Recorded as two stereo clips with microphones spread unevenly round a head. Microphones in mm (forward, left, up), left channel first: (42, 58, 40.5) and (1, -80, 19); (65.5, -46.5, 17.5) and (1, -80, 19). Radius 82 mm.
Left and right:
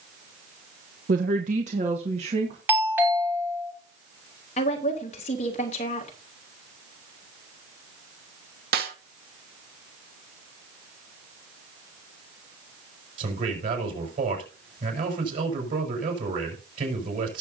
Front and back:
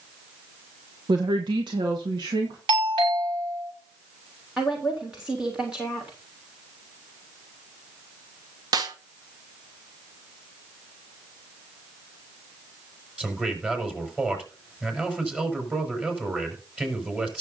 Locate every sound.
1.1 s a woman speaking: 135° right, 1.0 m; by 2.6 s 160° right, 2 m
2.7 s a doorbell: 175° left, 3 m
4.6 s a woman speaking: 120° left, 2.5 m
8.7 s a snare drum: 135° right, 1.5 m
13.2 s a man speaking: 80° right, 5 m